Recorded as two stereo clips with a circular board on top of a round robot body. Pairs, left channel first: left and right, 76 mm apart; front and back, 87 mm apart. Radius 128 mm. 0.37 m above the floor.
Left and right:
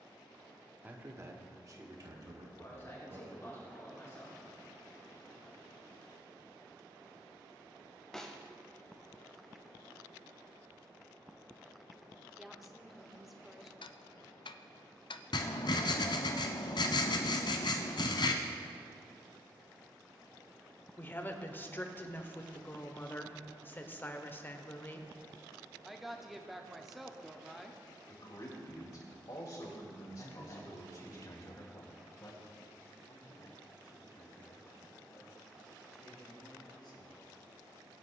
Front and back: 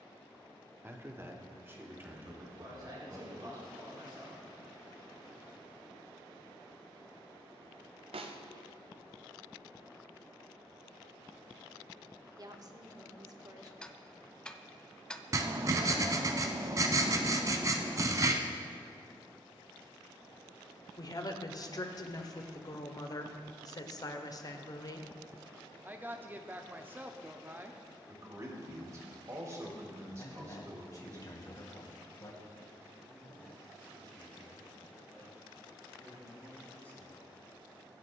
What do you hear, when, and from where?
0.8 s a man speaking: 140° right, 1.3 m; by 3.3 s 115° right, 3.5 m
2.5 s a man speaking: 145° left, 4 m
8.1 s a snare drum: 175° left, 0.9 m
12.4 s a woman speaking: 175° right, 1.4 m
13.8 s ticking: 80° left, 0.6 m
15.3 s writing: 125° left, 0.7 m
21.0 s a woman speaking: 30° left, 1.4 m
25.9 s a woman speaking: 170° right, 0.9 m
28.1 s a man speaking: 130° left, 3 m
30.2 s a man speaking: 50° left, 2.5 m
33.1 s a man speaking: 75° left, 4.5 m